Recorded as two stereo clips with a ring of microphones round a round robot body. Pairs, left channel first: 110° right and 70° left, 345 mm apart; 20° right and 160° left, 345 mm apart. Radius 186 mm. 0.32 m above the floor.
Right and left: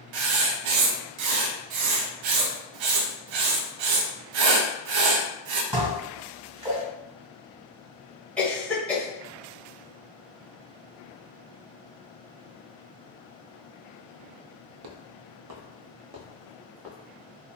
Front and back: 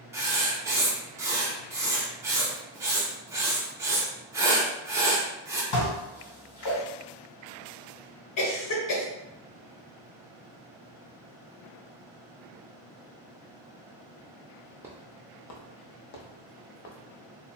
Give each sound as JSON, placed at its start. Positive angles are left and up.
{"t": 0.1, "sound": "writing", "azimuth_deg": 75, "distance_m": 0.5}
{"t": 5.7, "sound": "dishes clattering", "azimuth_deg": -15, "distance_m": 1.8}
{"t": 8.4, "sound": "a cough", "azimuth_deg": -25, "distance_m": 1.3}
{"t": 14.8, "sound": "footsteps", "azimuth_deg": 75, "distance_m": 0.6}